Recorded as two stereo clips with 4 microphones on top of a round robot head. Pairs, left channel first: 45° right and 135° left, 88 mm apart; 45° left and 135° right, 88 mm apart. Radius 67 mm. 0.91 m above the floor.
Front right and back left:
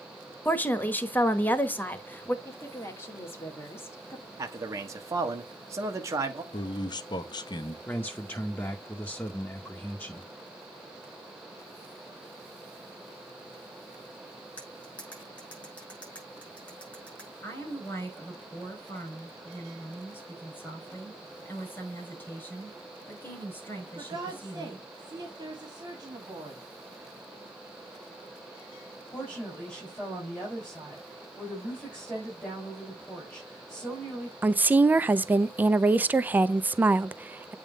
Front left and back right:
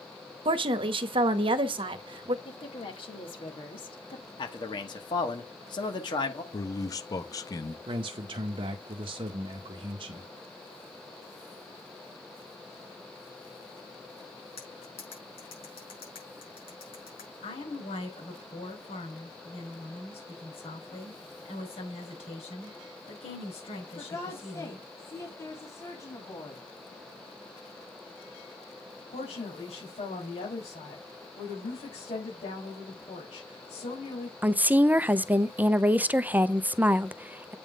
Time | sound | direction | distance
0.5 | a woman speaking | 110° right | 0.9 m
2.5 | a woman speaking | 20° left | 2 m
4.4 | a man speaking | 80° left | 1.4 m
6.5 | a man speaking | 5° right | 0.9 m
7.9 | a man speaking | 110° right | 0.8 m
14.6 | cutlery clinking | 35° left | 6 m
17.4 | a woman speaking | 25° left | 4.5 m
23.9 | a woman speaking | 90° left | 2.5 m
29.1 | a woman speaking | 35° left | 5 m
34.4 | a woman speaking | straight behind | 0.6 m